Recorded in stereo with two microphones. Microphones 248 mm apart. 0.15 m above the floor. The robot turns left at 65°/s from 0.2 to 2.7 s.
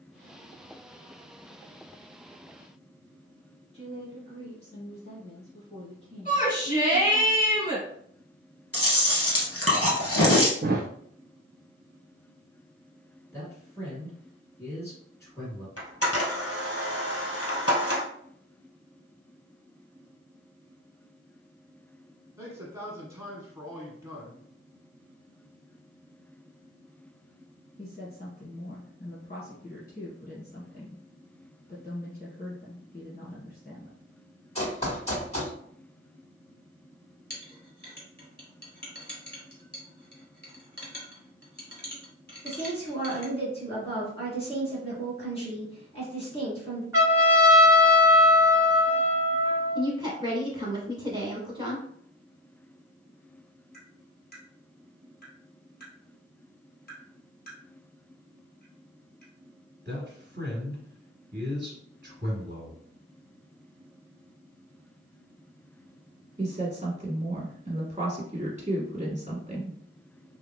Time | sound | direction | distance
3.7 | a woman speaking | 25° left (ahead or behind) | 1.2 m
6.2 | a shout | 30° left (ahead or behind) | 1.8 m
8.7 | chewing | 65° left (ahead or behind) | 1.2 m
10.6 | a thud | 40° right (ahead or behind) | 0.6 m
13.3 | a man speaking | 10° left (ahead or behind) | 1.7 m
15.8 | a camera shutter | 65° left (ahead or behind) | 1.8 m
22.4 | a man speaking | 10° right (ahead or behind) | 1.2 m
27.8 | a woman speaking | 35° left (ahead or behind) | 1.3 m
34.5 | running footsteps | 25° left (ahead or behind) | 1.8 m
37.3 | a clink | 40° left (ahead or behind) | 1.1 m
42.4 | a woman speaking | 25° left (ahead or behind) | 2.0 m
46.9 | a trumpet | 10° right (ahead or behind) | 1.7 m
49.8 | a woman speaking | 20° right (ahead or behind) | 1.2 m
53.7 | tapping | 40° left (ahead or behind) | 1.6 m
59.9 | a man speaking | 45° right (ahead or behind) | 1.7 m
66.4 | a woman speaking | 30° right (ahead or behind) | 1.2 m